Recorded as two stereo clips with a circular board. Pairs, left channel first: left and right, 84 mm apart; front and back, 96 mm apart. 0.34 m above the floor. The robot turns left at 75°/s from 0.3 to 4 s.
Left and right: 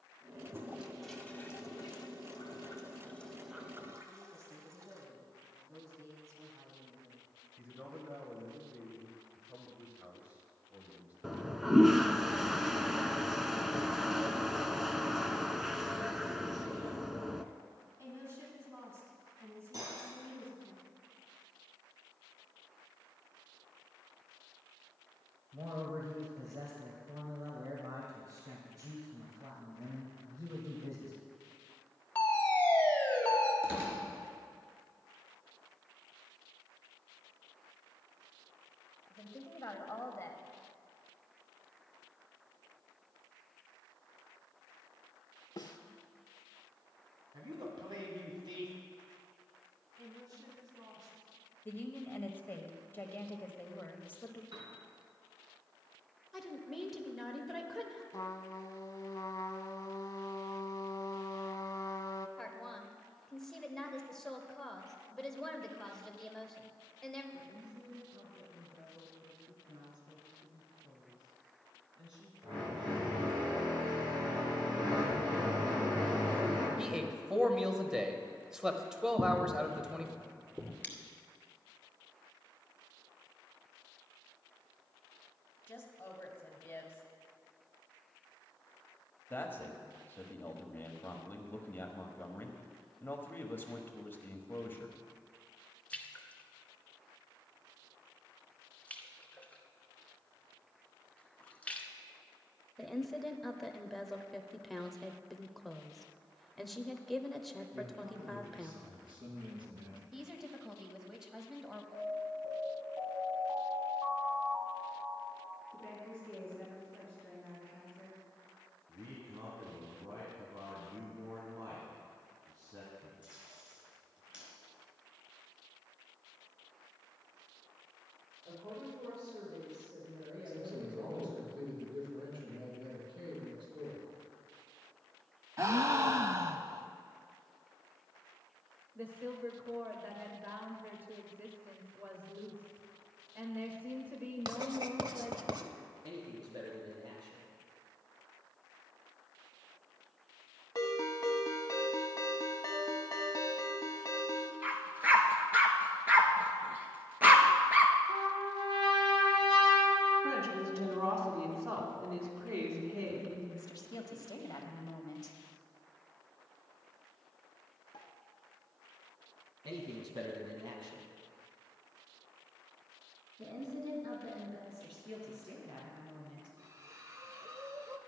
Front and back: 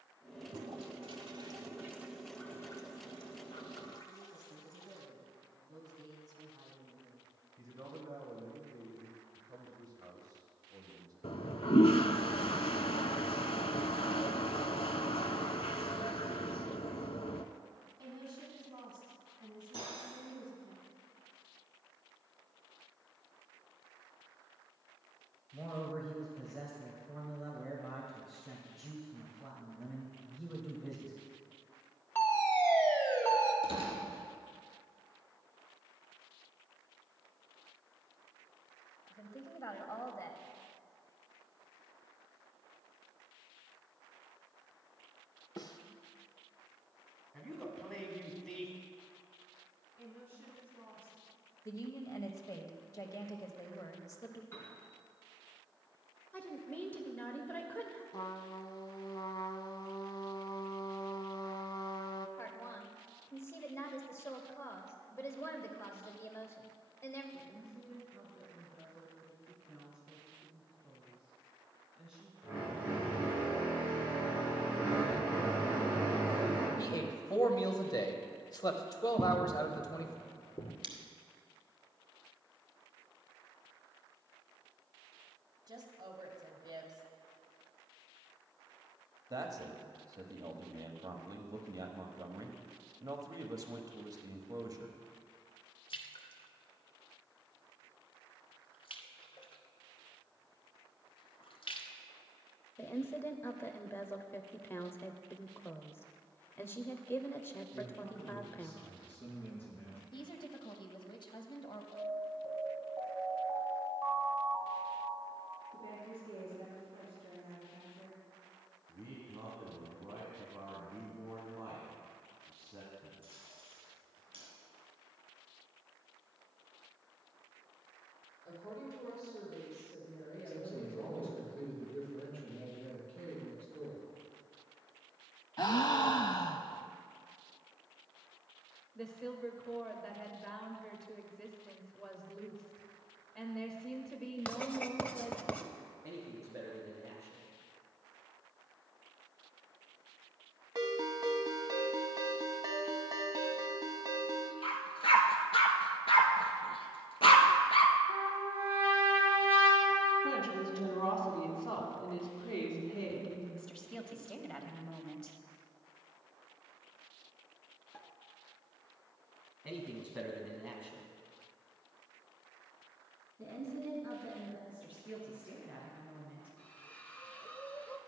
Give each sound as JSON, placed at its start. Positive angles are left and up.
{"t": 0.5, "sound": "a toilet flushing", "azimuth_deg": -140, "distance_m": 1.1}
{"t": 4.1, "sound": "a woman speaking", "azimuth_deg": -140, "distance_m": 3.0}
{"t": 7.6, "sound": "a man speaking", "azimuth_deg": -150, "distance_m": 1.8}
{"t": 11.2, "sound": "a toilet flushing", "azimuth_deg": -5, "distance_m": 0.6}
{"t": 18.0, "sound": "a woman speaking", "azimuth_deg": -145, "distance_m": 3.5}
{"t": 19.7, "sound": "cutlery clinking", "azimuth_deg": -45, "distance_m": 5.0}
{"t": 25.5, "sound": "a man speaking", "azimuth_deg": -95, "distance_m": 2.0}
{"t": 32.1, "sound": "a fire alarm", "azimuth_deg": 40, "distance_m": 2.0}
{"t": 33.6, "sound": "tearing paper", "azimuth_deg": -155, "distance_m": 4.0}
{"t": 39.1, "sound": "a woman speaking", "azimuth_deg": 45, "distance_m": 1.4}
{"t": 45.6, "sound": "a snare drum", "azimuth_deg": 50, "distance_m": 1.4}
{"t": 47.3, "sound": "a man speaking", "azimuth_deg": -85, "distance_m": 2.5}
{"t": 50.0, "sound": "a woman speaking", "azimuth_deg": -115, "distance_m": 3.0}
{"t": 51.6, "sound": "a woman speaking", "azimuth_deg": 35, "distance_m": 1.3}
{"t": 54.5, "sound": "a piano", "azimuth_deg": -65, "distance_m": 3.5}
{"t": 56.3, "sound": "a woman speaking", "azimuth_deg": -5, "distance_m": 1.4}
{"t": 58.1, "sound": "a trumpet", "azimuth_deg": 45, "distance_m": 0.6}
{"t": 62.4, "sound": "a woman speaking", "azimuth_deg": 10, "distance_m": 1.2}
{"t": 67.3, "sound": "a woman speaking", "azimuth_deg": -100, "distance_m": 4.0}
{"t": 72.4, "sound": "a drill", "azimuth_deg": -115, "distance_m": 6.0}
{"t": 76.8, "sound": "a man speaking", "azimuth_deg": -10, "distance_m": 1.2}
{"t": 79.2, "sound": "footsteps", "azimuth_deg": -110, "distance_m": 0.6}
{"t": 80.8, "sound": "scissors", "azimuth_deg": 160, "distance_m": 1.4}
{"t": 85.7, "sound": "a woman speaking", "azimuth_deg": 155, "distance_m": 1.9}
{"t": 89.3, "sound": "a man speaking", "azimuth_deg": 145, "distance_m": 1.4}
{"t": 95.9, "sound": "a splash", "azimuth_deg": 15, "distance_m": 1.3}
{"t": 102.8, "sound": "a woman speaking", "azimuth_deg": 0, "distance_m": 0.9}
{"t": 107.7, "sound": "a man speaking", "azimuth_deg": -70, "distance_m": 4.5}
{"t": 110.1, "sound": "a woman speaking", "azimuth_deg": -10, "distance_m": 1.4}
{"t": 111.9, "sound": "an alarm", "azimuth_deg": -125, "distance_m": 3.5}
{"t": 115.7, "sound": "a woman speaking", "azimuth_deg": -155, "distance_m": 4.0}
{"t": 118.9, "sound": "a man speaking", "azimuth_deg": -125, "distance_m": 2.5}
{"t": 123.2, "sound": "tape being pulled", "azimuth_deg": -165, "distance_m": 5.0}
{"t": 128.4, "sound": "a woman speaking", "azimuth_deg": -55, "distance_m": 5.5}
{"t": 130.4, "sound": "a man speaking", "azimuth_deg": -75, "distance_m": 4.5}
{"t": 135.6, "sound": "a gasp", "azimuth_deg": -40, "distance_m": 0.6}
{"t": 138.9, "sound": "a woman speaking", "azimuth_deg": -75, "distance_m": 1.1}
{"t": 144.4, "sound": "writing", "azimuth_deg": -75, "distance_m": 0.7}
{"t": 146.0, "sound": "a man speaking", "azimuth_deg": -125, "distance_m": 5.0}
{"t": 150.8, "sound": "a ringtone", "azimuth_deg": 135, "distance_m": 1.0}
{"t": 154.6, "sound": "a dog barking", "azimuth_deg": -20, "distance_m": 1.3}
{"t": 158.1, "sound": "a trumpet", "azimuth_deg": -110, "distance_m": 3.0}
{"t": 160.2, "sound": "a woman speaking", "azimuth_deg": -35, "distance_m": 2.5}
{"t": 163.6, "sound": "a woman speaking", "azimuth_deg": 75, "distance_m": 1.6}
{"t": 167.9, "sound": "a pop", "azimuth_deg": 75, "distance_m": 1.3}
{"t": 169.6, "sound": "a man speaking", "azimuth_deg": -105, "distance_m": 3.0}
{"t": 173.4, "sound": "a woman speaking", "azimuth_deg": -120, "distance_m": 3.0}
{"t": 174.7, "sound": "a woman speaking", "azimuth_deg": -105, "distance_m": 5.5}
{"t": 176.6, "sound": "a splash", "azimuth_deg": -65, "distance_m": 0.9}